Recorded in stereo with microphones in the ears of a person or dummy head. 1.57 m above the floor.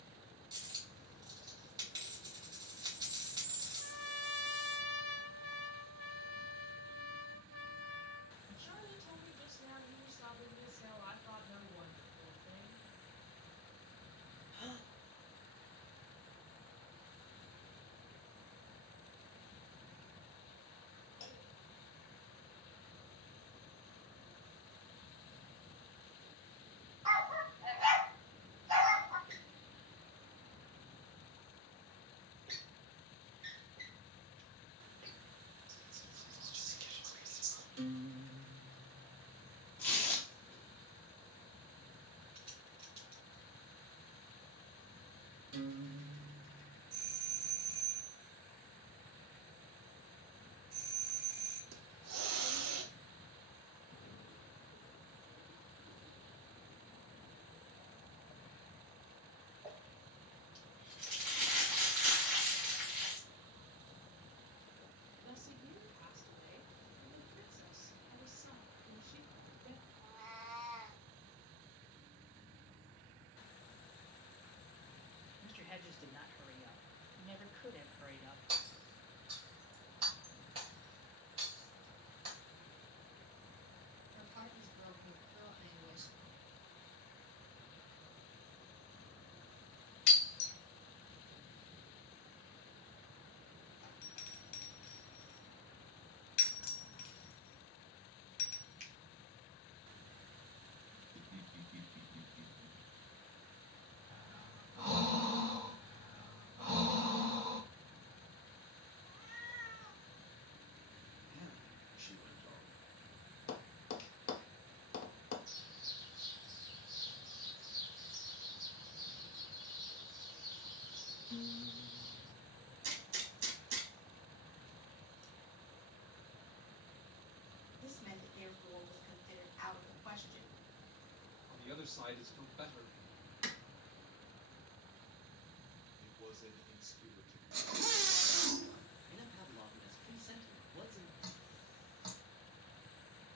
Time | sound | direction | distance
0.5 | a dropped coin | 25° right (ahead or behind) | 1.9 m
3.8 | a trumpet | 30° right (ahead or behind) | 3 m
8.5 | a woman speaking | 20° right (ahead or behind) | 3.5 m
14.5 | a gasp | 10° left (ahead or behind) | 1.3 m
21.2 | a clunk | 55° left (ahead or behind) | 1.2 m
27.1 | a dog barking | 25° right (ahead or behind) | 2.0 m
29.3 | a squeak | 35° right (ahead or behind) | 1.3 m
35.7 | whispering | 70° right (ahead or behind) | 0.8 m
37.8 | a guitar | 60° right (ahead or behind) | 1.6 m
39.8 | tearing paper | 10° left (ahead or behind) | 1.2 m
42.4 | a crack | 40° right (ahead or behind) | 3.5 m
45.5 | a guitar | 55° right (ahead or behind) | 2 m
46.9 | a doorbell | 80° right | 1.1 m
51.7 | a hiss | 80° right | 0.6 m
53.9 | a splash | 30° left (ahead or behind) | 1.2 m
59.6 | crumpling | 5° right (ahead or behind) | 3 m
65.2 | a woman speaking | 55° right (ahead or behind) | 1.8 m
70.0 | a cat meowing | 30° right (ahead or behind) | 1.5 m
75.4 | a man speaking | 5° right (ahead or behind) | 0.9 m
78.5 | hammering | 30° right (ahead or behind) | 2.5 m
84.1 | a woman speaking | 35° right (ahead or behind) | 1.0 m
90.1 | breaking glass | 50° left (ahead or behind) | 1.6 m
93.8 | a doorbell | 50° left (ahead or behind) | 1.2 m
98.8 | a finger snap | 45° right (ahead or behind) | 1.2 m
101.2 | laughter | 40° right (ahead or behind) | 3 m
104.1 | breathing | 15° right (ahead or behind) | 2.5 m
109.0 | a cat meowing | 15° right (ahead or behind) | 3.5 m
111.3 | a man speaking | centre (ahead or behind) | 2.5 m
113.5 | tapping | 50° left (ahead or behind) | 1.0 m
115.5 | a bird | 20° right (ahead or behind) | 2.5 m
121.3 | a guitar | 5° left (ahead or behind) | 2.5 m
122.8 | a gunshot | 70° right (ahead or behind) | 1.5 m
127.8 | a woman speaking | 15° left (ahead or behind) | 1.9 m
131.5 | a man speaking | 25° right (ahead or behind) | 2.5 m
133.4 | a clap | 70° right (ahead or behind) | 1.7 m
136.0 | a man speaking | 25° right (ahead or behind) | 1.4 m
137.5 | a scream | 65° right (ahead or behind) | 0.7 m
139.1 | a man speaking | 25° right (ahead or behind) | 3 m
141.2 | dripping | 50° right (ahead or behind) | 1.3 m